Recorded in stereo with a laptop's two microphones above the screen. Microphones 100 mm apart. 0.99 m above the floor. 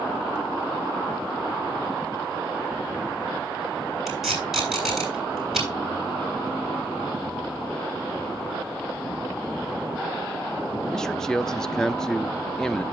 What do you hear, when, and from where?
4.1 s tape being pulled: 5° right (ahead or behind), 6.5 m
10.9 s a man speaking: 5° left (ahead or behind), 0.5 m